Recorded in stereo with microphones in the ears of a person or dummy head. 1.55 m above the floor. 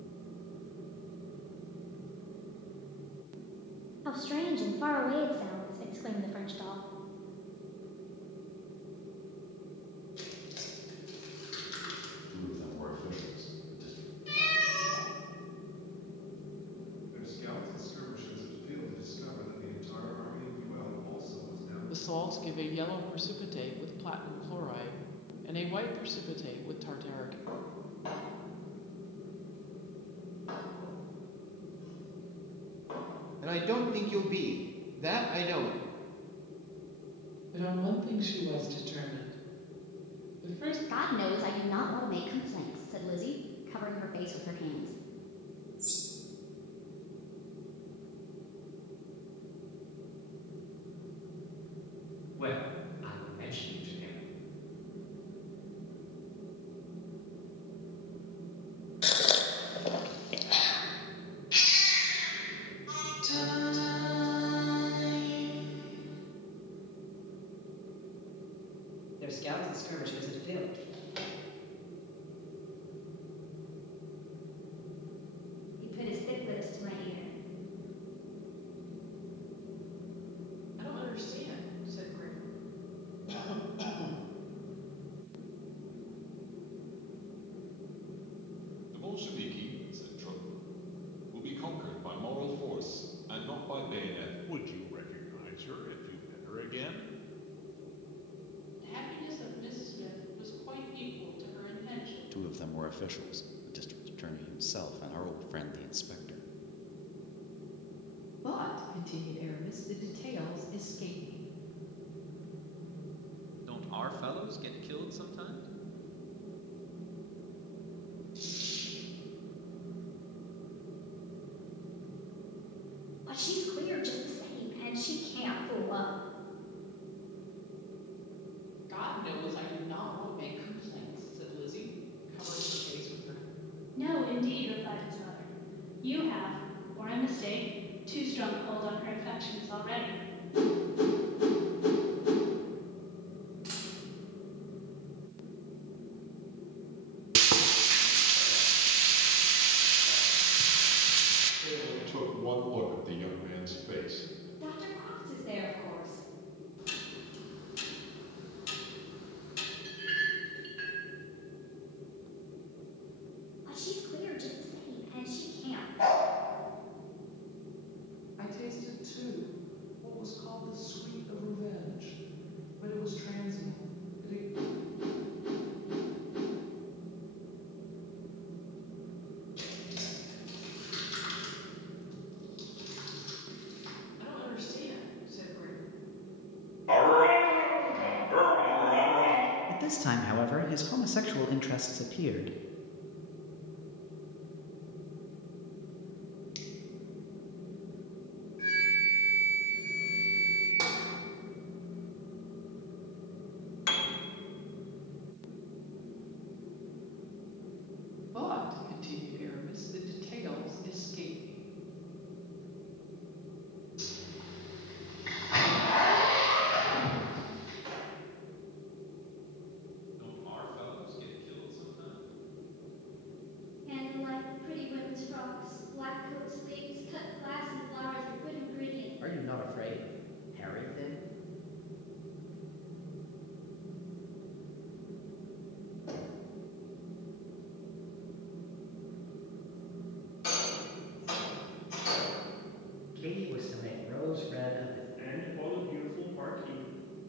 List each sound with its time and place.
4.0 s a woman speaking: centre (ahead or behind), 0.6 m
10.2 s tearing paper: 60° left (ahead or behind), 1.7 m
12.3 s a man speaking: 50° left (ahead or behind), 2.0 m
14.3 s a cat meowing: 30° left (ahead or behind), 2.5 m
17.1 s a man speaking: 55° left (ahead or behind), 2.5 m
21.9 s a woman speaking: 35° left (ahead or behind), 0.7 m
27.5 s dishes clattering: 30° left (ahead or behind), 2.5 m
33.4 s a man speaking: 15° right (ahead or behind), 1.0 m
37.5 s a woman speaking: 20° right (ahead or behind), 2 m
40.9 s a woman speaking: 55° left (ahead or behind), 0.6 m
45.8 s a bird: centre (ahead or behind), 2.5 m
52.4 s a man speaking: 50° left (ahead or behind), 2 m
59.0 s a gasp: 30° left (ahead or behind), 0.5 m
61.5 s a baby crying: 25° left (ahead or behind), 1.7 m
63.2 s singing: 70° left (ahead or behind), 1.7 m
69.2 s a man speaking: 25° left (ahead or behind), 2.5 m
70.7 s a drawer: 5° right (ahead or behind), 1.8 m
75.8 s a woman speaking: 85° left, 1.3 m
80.8 s a woman speaking: 15° right (ahead or behind), 3 m
83.3 s a cough: 30° left (ahead or behind), 1.1 m
88.9 s a man speaking: 15° right (ahead or behind), 1.4 m
94.5 s a man speaking: 20° left (ahead or behind), 0.7 m
98.8 s a woman speaking: 25° left (ahead or behind), 3 m
102.3 s a man speaking: 45° left (ahead or behind), 0.5 m
108.4 s a woman speaking: 35° left (ahead or behind), 0.6 m
113.7 s a man speaking: 85° right, 0.7 m
118.3 s a dropped coin: 30° right (ahead or behind), 3 m
123.3 s a woman speaking: 20° left (ahead or behind), 3 m
128.9 s a woman speaking: 45° left (ahead or behind), 2.5 m
132.4 s a dropped coin: 40° left (ahead or behind), 2.5 m
133.9 s a woman speaking: 20° left (ahead or behind), 2 m
140.5 s a whoosh: 65° left (ahead or behind), 1.2 m
143.6 s a dropped coin: 40° right (ahead or behind), 1.2 m
147.3 s frying: 65° right (ahead or behind), 0.6 m
151.6 s a man speaking: 35° right (ahead or behind), 2 m
154.6 s a woman speaking: 20° left (ahead or behind), 3 m
156.8 s ticking: 75° left (ahead or behind), 1.0 m
159.8 s a clink: 10° right (ahead or behind), 2 m
163.7 s a woman speaking: 55° left (ahead or behind), 1.4 m
166.0 s a dog barking: 30° left (ahead or behind), 1.9 m
168.4 s a woman speaking: 55° left (ahead or behind), 1.4 m
174.5 s a whoosh: centre (ahead or behind), 1.6 m
179.6 s tearing paper: 35° left (ahead or behind), 2.5 m
184.2 s a woman speaking: 35° left (ahead or behind), 2.5 m
186.9 s a dog barking: 50° left (ahead or behind), 2.5 m
189.7 s a man speaking: 55° left (ahead or behind), 0.7 m
196.6 s a finger snap: 25° left (ahead or behind), 0.6 m
198.6 s a flute: 20° left (ahead or behind), 1.5 m
200.8 s tapping: 20° right (ahead or behind), 2 m
203.9 s a piano: 75° left (ahead or behind), 0.9 m
208.3 s a woman speaking: 10° right (ahead or behind), 1.5 m
214.0 s a zipper: 15° left (ahead or behind), 3 m
217.8 s a gunshot: 25° right (ahead or behind), 0.8 m
220.2 s a man speaking: 85° left, 2 m
223.9 s a woman speaking: centre (ahead or behind), 3 m
229.2 s a man speaking: 75° left (ahead or behind), 0.7 m
236.1 s knocking: 15° left (ahead or behind), 1.8 m
240.4 s a rattle: 45° left (ahead or behind), 2 m
243.2 s a man speaking: 10° right (ahead or behind), 3 m
245.2 s a man speaking: 40° left (ahead or behind), 2.5 m